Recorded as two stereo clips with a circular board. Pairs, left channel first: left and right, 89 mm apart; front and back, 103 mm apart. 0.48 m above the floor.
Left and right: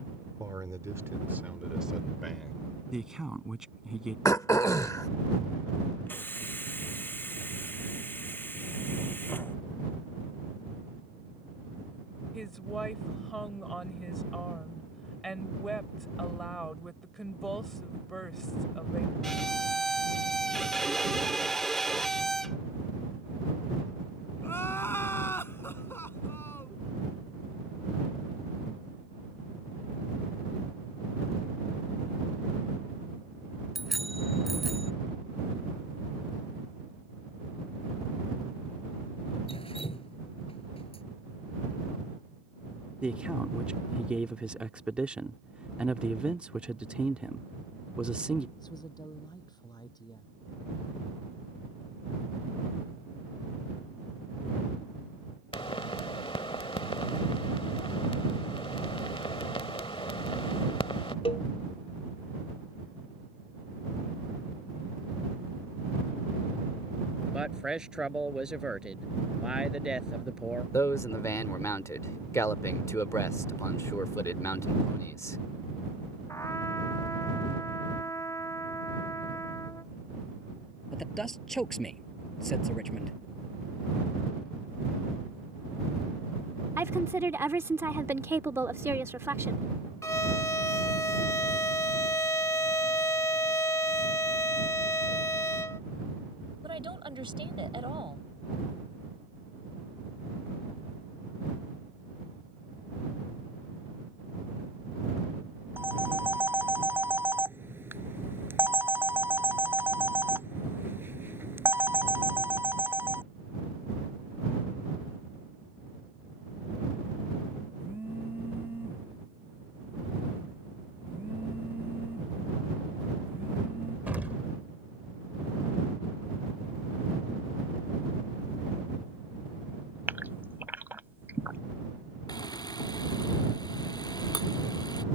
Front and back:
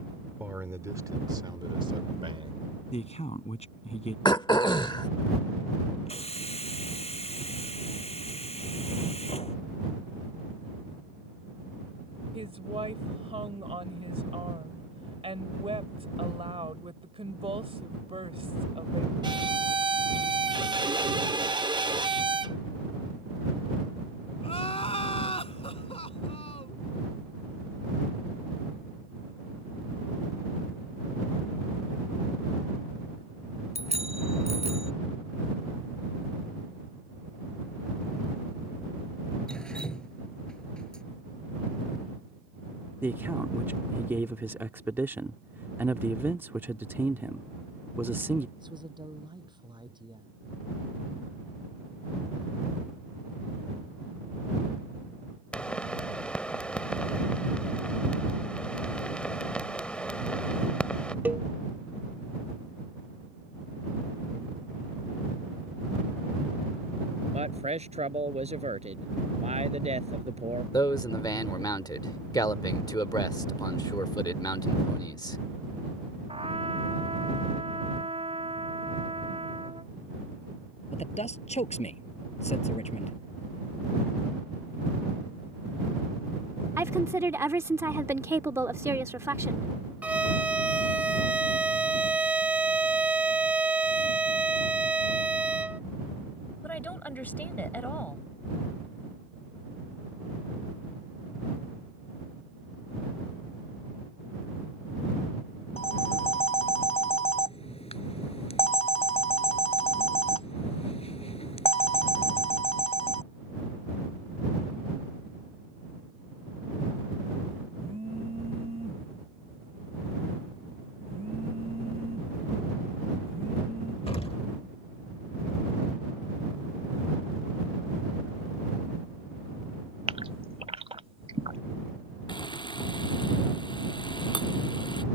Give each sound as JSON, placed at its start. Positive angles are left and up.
{"t": 0.4, "sound": "a man speaking", "azimuth_deg": -115}
{"t": 2.9, "sound": "a man speaking", "azimuth_deg": -5}
{"t": 4.2, "sound": "throat clearing", "azimuth_deg": 40}
{"t": 6.1, "sound": "a hiss", "azimuth_deg": 20}
{"t": 12.3, "sound": "a woman speaking", "azimuth_deg": 175}
{"t": 19.2, "sound": "a violin", "azimuth_deg": 175}
{"t": 24.4, "sound": "crying", "azimuth_deg": 25}
{"t": 33.8, "sound": "a bicycle bell", "azimuth_deg": 180}
{"t": 39.5, "sound": "dripping", "azimuth_deg": 80}
{"t": 43.0, "sound": "a man speaking", "azimuth_deg": -150}
{"t": 48.6, "sound": "a woman speaking", "azimuth_deg": 135}
{"t": 55.5, "sound": "a pop", "azimuth_deg": 80}
{"t": 61.2, "sound": "a cowbell", "azimuth_deg": 105}
{"t": 67.3, "sound": "a man speaking", "azimuth_deg": -170}
{"t": 70.7, "sound": "a man speaking", "azimuth_deg": 40}
{"t": 76.3, "sound": "a trumpet", "azimuth_deg": 150}
{"t": 80.9, "sound": "a man speaking", "azimuth_deg": 5}
{"t": 86.8, "sound": "a woman speaking", "azimuth_deg": -130}
{"t": 90.0, "sound": "a violin", "azimuth_deg": 115}
{"t": 96.6, "sound": "a woman speaking", "azimuth_deg": -75}
{"t": 105.8, "sound": "a phone ringing", "azimuth_deg": -25}
{"t": 117.8, "sound": "a phone buzzing", "azimuth_deg": -160}
{"t": 124.1, "sound": "an explosion", "azimuth_deg": -20}
{"t": 130.1, "sound": "a gasp", "azimuth_deg": -155}
{"t": 132.3, "sound": "a camera shutter", "azimuth_deg": 45}